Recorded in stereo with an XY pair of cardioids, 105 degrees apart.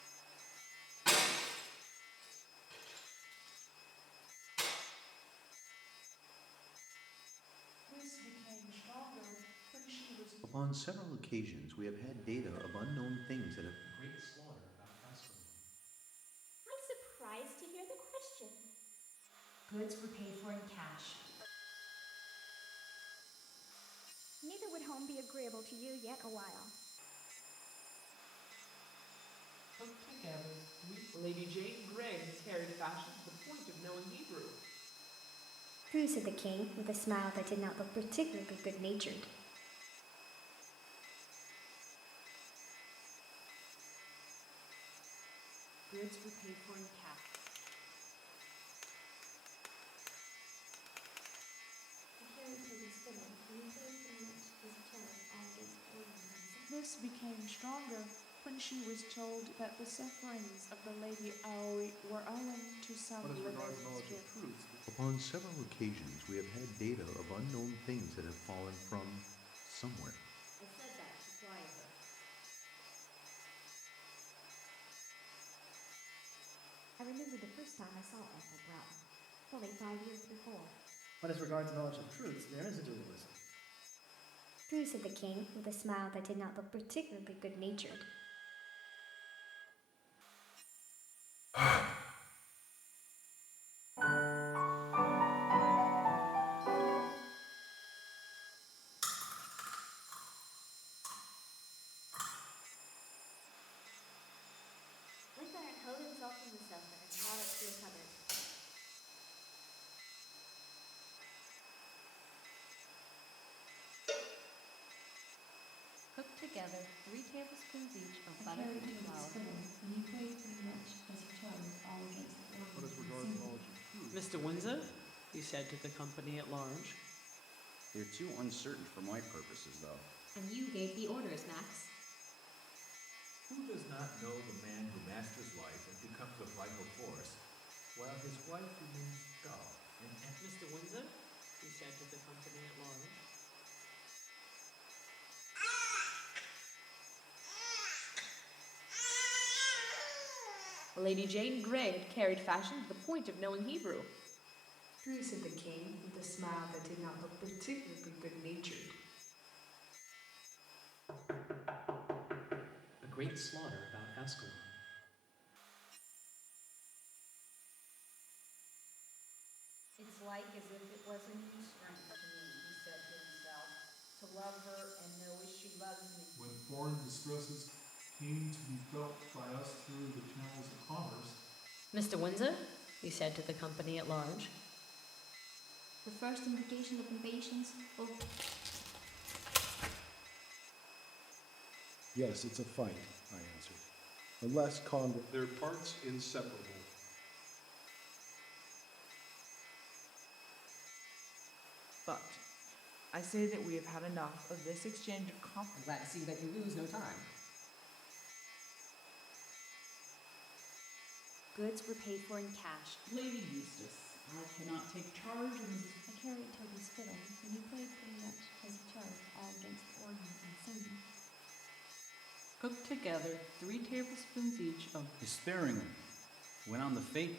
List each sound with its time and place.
1.1 s breaking glass: 20° right, 5 m
7.9 s a woman speaking: 45° right, 3 m
10.4 s a man speaking: 30° right, 0.9 m
13.8 s a man speaking: 55° right, 3 m
16.7 s a woman speaking: 15° right, 1.9 m
19.7 s a woman speaking: 25° right, 4.5 m
24.4 s a woman speaking: 30° right, 0.6 m
29.8 s a woman speaking: 15° right, 4.5 m
31.1 s a woman speaking: 60° right, 1.7 m
35.9 s a woman speaking: 60° right, 0.9 m
45.9 s a woman speaking: 40° right, 0.9 m
47.2 s tapping: 10° left, 0.9 m
52.2 s a woman speaking: 20° right, 2 m
56.7 s a woman speaking: straight ahead, 0.8 m
63.2 s a man speaking: 40° right, 1.0 m
64.9 s a man speaking: 50° left, 0.5 m
70.6 s a woman speaking: 25° right, 1.7 m
77.0 s a woman speaking: 65° right, 0.6 m
81.2 s a man speaking: 60° right, 1.2 m
84.7 s a woman speaking: 70° right, 0.7 m
91.5 s a gasp: 60° left, 0.7 m
94.0 s a piano: 60° right, 3 m
99.0 s chewing: 50° right, 3.5 m
105.4 s a woman speaking: 15° right, 1.8 m
107.1 s tape being pulled: 45° right, 4.5 m
114.1 s a cowbell: 20° right, 1.6 m
116.1 s a woman speaking: 65° right, 0.8 m
118.4 s a woman speaking: 65° right, 3 m
122.8 s a man speaking: 35° right, 0.7 m
124.1 s a woman speaking: 5° left, 0.8 m
127.9 s a man speaking: 50° right, 0.6 m
130.3 s a woman speaking: 10° left, 1.5 m
133.5 s a man speaking: 50° right, 1.3 m
140.4 s a woman speaking: 10° right, 1.3 m
145.6 s a baby crying: 20° right, 1.5 m
151.0 s a woman speaking: 10° right, 0.7 m
155.0 s a woman speaking: 40° right, 2.5 m
161.1 s knocking: 20° right, 1.2 m
163.0 s a man speaking: 30° right, 1.5 m
170.0 s a woman speaking: 50° right, 2 m
176.3 s a man speaking: 20° right, 4.5 m
181.9 s a woman speaking: 40° left, 0.7 m
186.1 s a woman speaking: 65° right, 0.8 m
188.2 s sawing: 15° right, 0.7 m
192.2 s a man speaking: 20° right, 0.5 m
195.3 s a man speaking: 20° right, 1.2 m
202.1 s a woman speaking: 25° right, 0.6 m
205.7 s a man speaking: 25° left, 1.0 m
211.6 s a woman speaking: 10° left, 0.7 m
213.1 s a woman speaking: 15° right, 4 m
216.1 s a woman speaking: 30° left, 0.9 m
222.6 s a woman speaking: 20° right, 1.0 m
225.2 s a man speaking: 40° right, 0.7 m